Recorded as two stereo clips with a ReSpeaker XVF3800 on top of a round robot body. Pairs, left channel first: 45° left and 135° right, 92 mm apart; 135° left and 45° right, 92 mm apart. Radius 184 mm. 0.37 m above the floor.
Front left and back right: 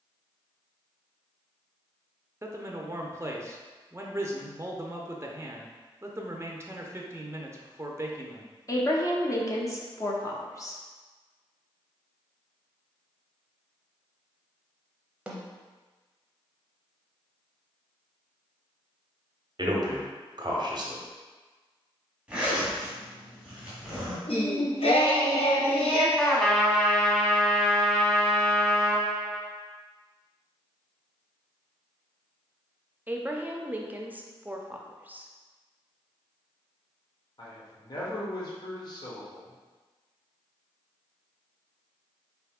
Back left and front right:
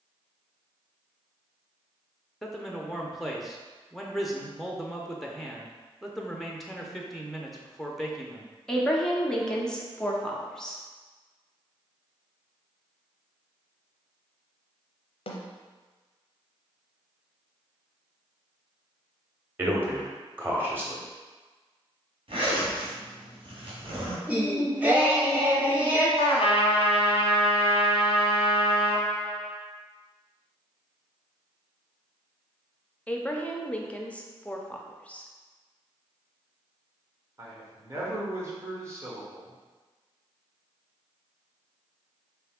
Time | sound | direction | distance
2.4 | a man speaking | 135° right | 0.8 m
8.7 | a woman speaking | 55° left | 1.1 m
15.3 | a snare drum | 145° left | 0.5 m
19.6 | a man speaking | 110° right | 1.4 m
22.3 | a zipper | 55° right | 1.8 m
24.3 | singing | 30° left | 1.0 m
26.2 | a trumpet | 125° left | 0.8 m
33.1 | a woman speaking | 175° right | 0.8 m
37.4 | a man speaking | 10° left | 1.6 m